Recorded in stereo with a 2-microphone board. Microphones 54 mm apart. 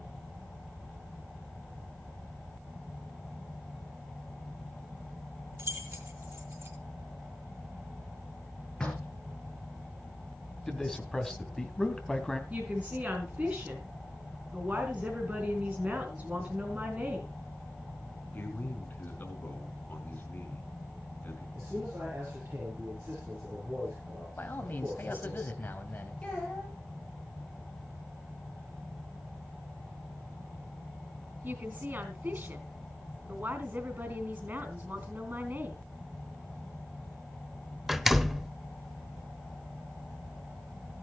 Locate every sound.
5.6 s keys jangling: 55° right (ahead or behind), 3 m
8.8 s knocking: 15° left (ahead or behind), 5.5 m
10.7 s a man speaking: 10° left (ahead or behind), 2.5 m
12.5 s a woman speaking: 30° right (ahead or behind), 3.5 m
18.3 s a man speaking: 40° left (ahead or behind), 3.5 m
21.6 s a man speaking: 45° right (ahead or behind), 6 m
24.4 s a man speaking: 40° left (ahead or behind), 2 m
26.2 s a child speaking: 25° left (ahead or behind), 6 m
31.4 s a woman speaking: 40° right (ahead or behind), 3 m
37.9 s a door slam: 5° right (ahead or behind), 0.6 m